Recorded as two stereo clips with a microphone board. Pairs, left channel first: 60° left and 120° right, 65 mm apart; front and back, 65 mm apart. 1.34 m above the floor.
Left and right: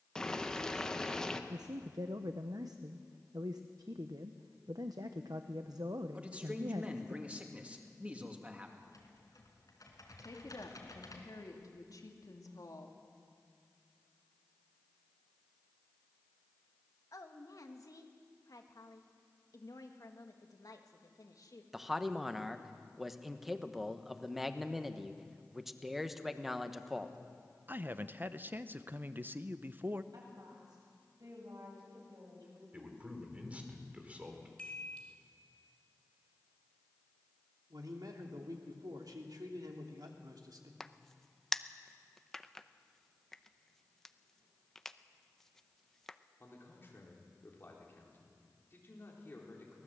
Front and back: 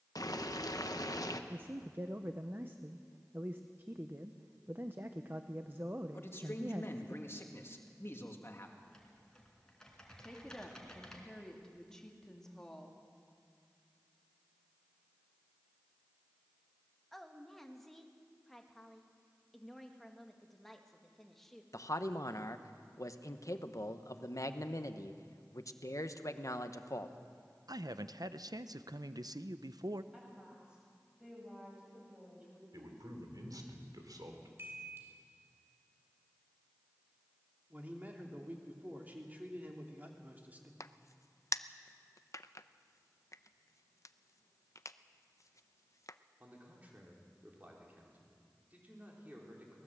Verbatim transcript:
They seemed to get over them nicely. At least Petey did. But then Jackie caught the episode, Or did and he strange had men bring a sickness, measles perhaps? Take it up and carry it to the chieftain's hall. Oh, Namsie, cried Polly, ignoring for a moment the delights of the finished shoe. The haughty monarch was incapable of the magnanimity which dares to acknowledge a fault. I haven't had a chance of coming to see you before. At last, they arrived at the village with... It would prove an instant assault. When he met her the week before, she had treated him with the utmost esteem. On the contrary, replied the Count, did you not hear her declare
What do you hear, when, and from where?
0.1 s boiling: 20° right, 1.1 m
1.5 s a man speaking: 125° right, 0.9 m
6.1 s a man speaking: 50° right, 2.5 m
8.8 s typing on a keyboard: 80° left, 3 m
10.2 s a woman speaking: 80° left, 2.5 m
17.1 s a woman speaking: 85° left, 2 m
21.7 s a man speaking: 35° right, 1.1 m
27.7 s a man speaking: straight behind, 0.6 m
30.1 s a woman speaking: 105° right, 8 m
32.7 s a man speaking: 170° left, 3.5 m
34.6 s a chime: 130° left, 3 m
37.7 s a man speaking: 115° right, 3 m
40.8 s a crack: 25° right, 0.6 m
46.4 s a man speaking: 115° left, 4.5 m